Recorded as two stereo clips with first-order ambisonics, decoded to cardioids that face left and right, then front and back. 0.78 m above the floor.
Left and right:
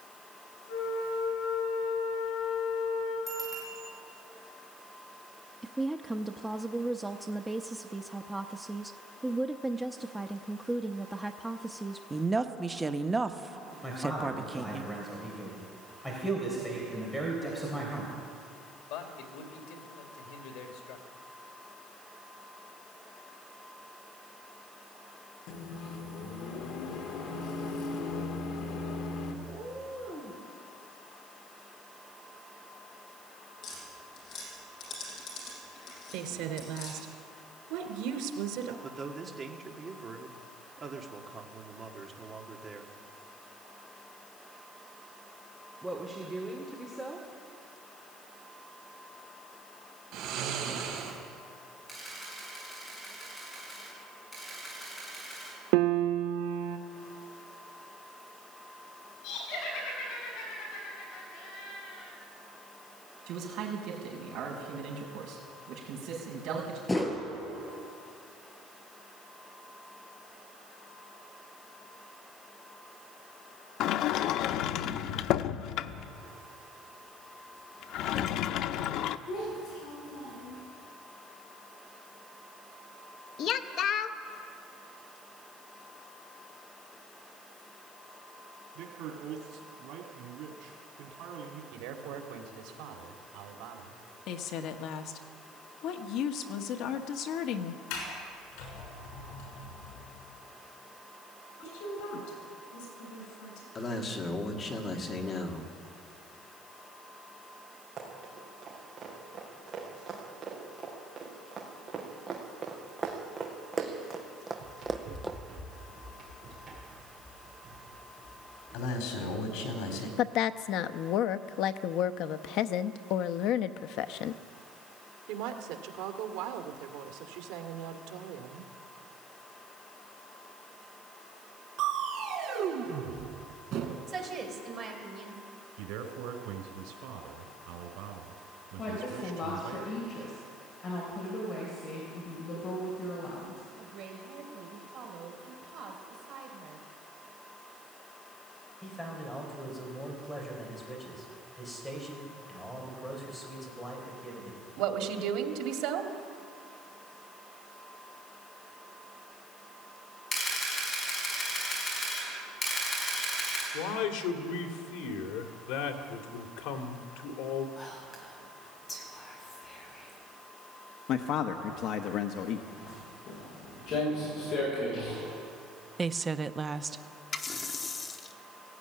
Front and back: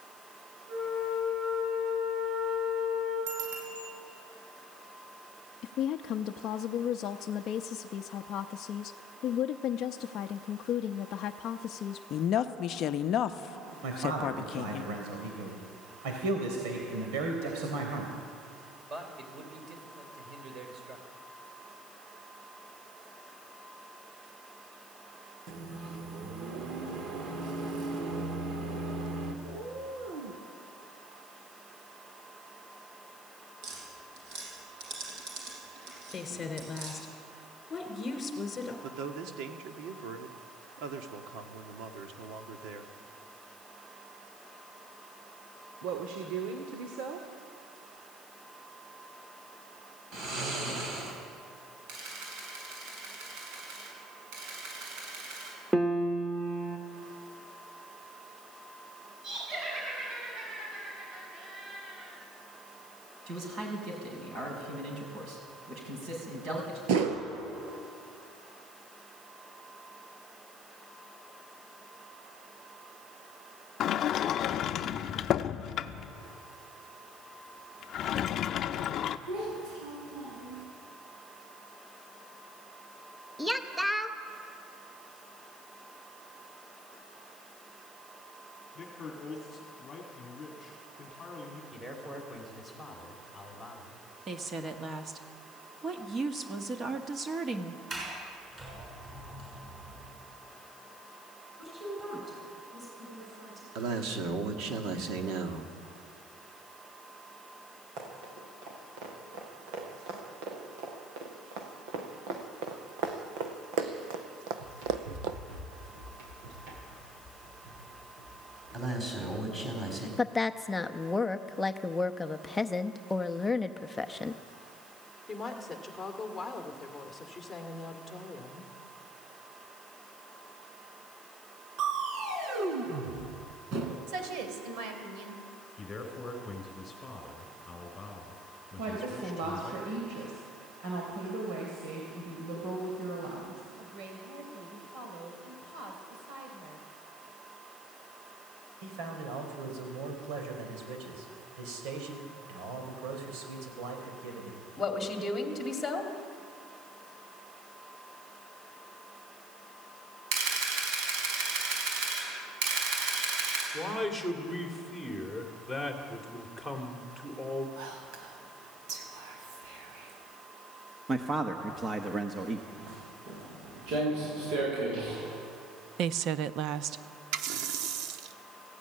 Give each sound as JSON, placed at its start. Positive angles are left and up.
{"t": 0.7, "sound": "a flute", "azimuth_deg": 100, "distance_m": 9.5}
{"t": 3.3, "sound": "a bicycle bell", "azimuth_deg": 180, "distance_m": 8.0}
{"t": 5.6, "sound": "a woman speaking", "azimuth_deg": -5, "distance_m": 0.6}
{"t": 12.1, "sound": "a woman speaking", "azimuth_deg": -15, "distance_m": 0.7}
{"t": 13.8, "sound": "a man speaking", "azimuth_deg": 180, "distance_m": 3.0}
{"t": 18.9, "sound": "a man speaking", "azimuth_deg": 115, "distance_m": 3.0}
{"t": 25.5, "sound": "a microwave", "azimuth_deg": 130, "distance_m": 1.8}
{"t": 29.4, "sound": "a cat meowing", "azimuth_deg": 170, "distance_m": 4.0}
{"t": 33.6, "sound": "tapping", "azimuth_deg": 145, "distance_m": 6.5}
{"t": 36.1, "sound": "a woman speaking", "azimuth_deg": -65, "distance_m": 3.0}
{"t": 38.8, "sound": "a man speaking", "azimuth_deg": -160, "distance_m": 1.8}
{"t": 45.8, "sound": "a woman speaking", "azimuth_deg": -175, "distance_m": 1.8}
{"t": 50.1, "sound": "snoring", "azimuth_deg": -130, "distance_m": 4.0}
{"t": 51.9, "sound": "a camera shutter", "azimuth_deg": 175, "distance_m": 8.5}
{"t": 55.7, "sound": "a piano", "azimuth_deg": -90, "distance_m": 1.1}
{"t": 59.2, "sound": "laughter", "azimuth_deg": 125, "distance_m": 7.5}
{"t": 63.3, "sound": "a man speaking", "azimuth_deg": -130, "distance_m": 6.5}
{"t": 66.9, "sound": "a whoosh", "azimuth_deg": 175, "distance_m": 2.0}
{"t": 73.8, "sound": "a sliding door", "azimuth_deg": 50, "distance_m": 0.5}
{"t": 79.3, "sound": "a child speaking", "azimuth_deg": 145, "distance_m": 6.0}
{"t": 83.4, "sound": "a woman speaking", "azimuth_deg": 90, "distance_m": 0.7}
{"t": 88.8, "sound": "a man speaking", "azimuth_deg": -65, "distance_m": 2.5}
{"t": 91.7, "sound": "a man speaking", "azimuth_deg": -95, "distance_m": 3.0}
{"t": 94.3, "sound": "a woman speaking", "azimuth_deg": 115, "distance_m": 1.4}
{"t": 97.9, "sound": "a sliding door", "azimuth_deg": 110, "distance_m": 6.5}
{"t": 101.6, "sound": "a woman speaking", "azimuth_deg": 105, "distance_m": 7.5}
{"t": 103.8, "sound": "a man speaking", "azimuth_deg": 155, "distance_m": 2.0}
{"t": 108.0, "sound": "running footsteps", "azimuth_deg": -155, "distance_m": 9.0}
{"t": 114.6, "sound": "running footsteps", "azimuth_deg": -150, "distance_m": 8.0}
{"t": 118.7, "sound": "a man speaking", "azimuth_deg": 105, "distance_m": 4.0}
{"t": 120.2, "sound": "a woman speaking", "azimuth_deg": 75, "distance_m": 0.6}
{"t": 125.3, "sound": "a woman speaking", "azimuth_deg": -85, "distance_m": 2.0}
{"t": 131.8, "sound": "crushing", "azimuth_deg": -135, "distance_m": 2.0}
{"t": 134.1, "sound": "a woman speaking", "azimuth_deg": -155, "distance_m": 4.0}
{"t": 135.8, "sound": "a man speaking", "azimuth_deg": -75, "distance_m": 3.5}
{"t": 138.8, "sound": "a woman speaking", "azimuth_deg": 155, "distance_m": 3.5}
{"t": 143.8, "sound": "a woman speaking", "azimuth_deg": -140, "distance_m": 3.5}
{"t": 148.8, "sound": "a man speaking", "azimuth_deg": 175, "distance_m": 4.0}
{"t": 154.8, "sound": "a woman speaking", "azimuth_deg": -70, "distance_m": 2.5}
{"t": 160.3, "sound": "a camera shutter", "azimuth_deg": 165, "distance_m": 5.5}
{"t": 163.7, "sound": "a man speaking", "azimuth_deg": 90, "distance_m": 2.0}
{"t": 167.8, "sound": "whispering", "azimuth_deg": 170, "distance_m": 5.0}
{"t": 171.1, "sound": "a man speaking", "azimuth_deg": 110, "distance_m": 0.9}
{"t": 172.7, "sound": "footsteps", "azimuth_deg": 140, "distance_m": 10.0}
{"t": 176.0, "sound": "a woman speaking", "azimuth_deg": -160, "distance_m": 0.6}
{"t": 177.3, "sound": "a running tap", "azimuth_deg": 160, "distance_m": 1.1}